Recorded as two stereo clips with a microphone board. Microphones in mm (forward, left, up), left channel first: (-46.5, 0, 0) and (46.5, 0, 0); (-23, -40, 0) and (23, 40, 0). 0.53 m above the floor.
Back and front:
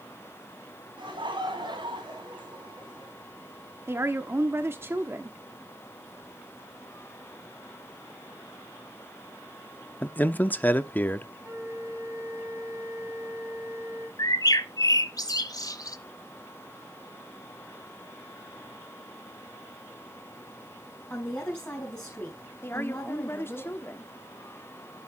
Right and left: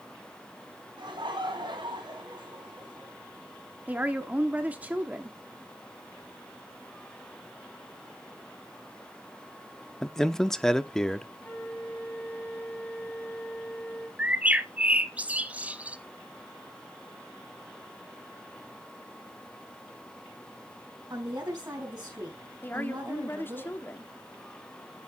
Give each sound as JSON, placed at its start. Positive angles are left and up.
{"t": 1.0, "sound": "laughter", "azimuth_deg": 25, "distance_m": 5.0}
{"t": 3.9, "sound": "a woman speaking", "azimuth_deg": 10, "distance_m": 0.9}
{"t": 10.0, "sound": "a man speaking", "azimuth_deg": 170, "distance_m": 0.6}
{"t": 11.4, "sound": "a flute", "azimuth_deg": -55, "distance_m": 2.5}
{"t": 14.2, "sound": "a bird", "azimuth_deg": 135, "distance_m": 0.8}
{"t": 21.1, "sound": "a woman speaking", "azimuth_deg": 110, "distance_m": 4.0}
{"t": 22.6, "sound": "a woman speaking", "azimuth_deg": -155, "distance_m": 1.1}